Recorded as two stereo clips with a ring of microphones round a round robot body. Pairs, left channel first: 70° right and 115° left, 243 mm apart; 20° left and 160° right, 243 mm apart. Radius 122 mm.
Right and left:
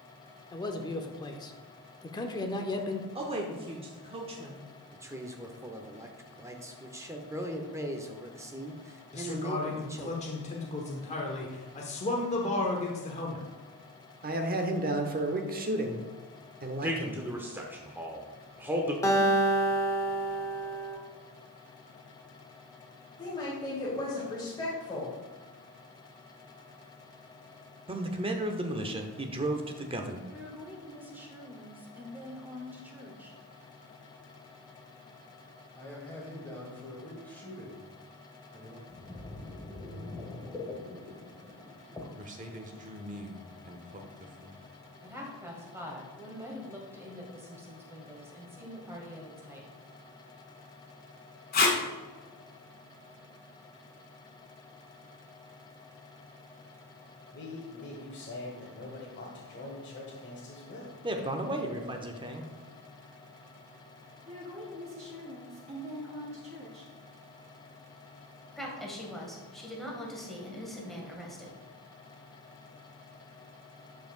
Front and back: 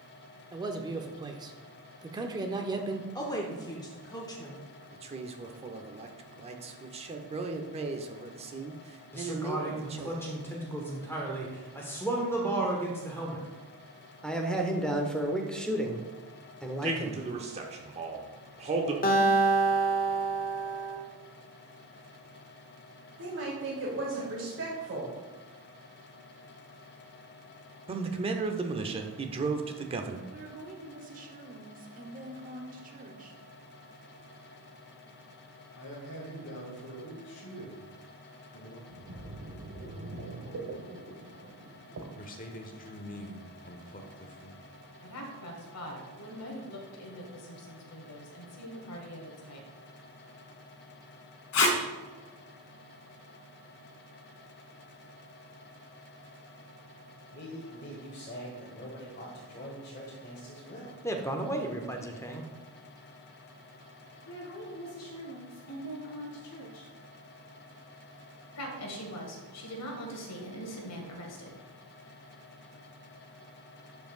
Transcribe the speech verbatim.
It was a beautiful place. The country had not yet been... Away with you to the coachman. The trees were full of electric lights, which shed brilliant rays over the sea. Disregarding the clutching tentacles entirely, I swung the bar against the helmet. I have had him down for a week's shooting, and like Take him to the reception hall. Hold the... They might think it wasn't respectful. From the commander of the militia, he drove to the governor. We're going to Missus Sherman's and then on to church. I have had him down for a week's shooting. Mercedes drew near and plucked the fruit. At half past five, one might have looked in at the Simpsons windows and seen the party at its height. We leave you saying that nobody ought to join the church against his will. They have gone away, replied Zutang. We are going to Missus Sherman's and then on to church. Craft as she was, she did not want to see an innocent man arrested.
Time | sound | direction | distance
0.5 | a man speaking | 110° right | 0.7 m
3.1 | a woman speaking | 80° left | 0.9 m
4.9 | a man speaking | 175° left | 0.8 m
9.1 | a man speaking | 45° right | 1.1 m
14.2 | a man speaking | 105° left | 0.9 m
16.8 | a man speaking | 175° right | 0.9 m
19.0 | a guitar | straight ahead | 1.4 m
23.2 | a woman speaking | 135° right | 1.8 m
27.9 | a man speaking | 160° left | 0.8 m
30.3 | a woman speaking | 170° right | 1.3 m
35.8 | a man speaking | 15° left | 2 m
38.9 | a splash | 145° right | 1.3 m
42.1 | a man speaking | 65° left | 1.1 m
45.0 | a woman speaking | 35° left | 1.9 m
51.5 | tape being pulled | 10° right | 1.5 m
57.3 | a man speaking | 25° right | 1.5 m
61.0 | a man speaking | 80° left | 0.7 m
64.2 | a woman speaking | 50° left | 3.5 m
68.6 | a woman speaking | 20° left | 1.9 m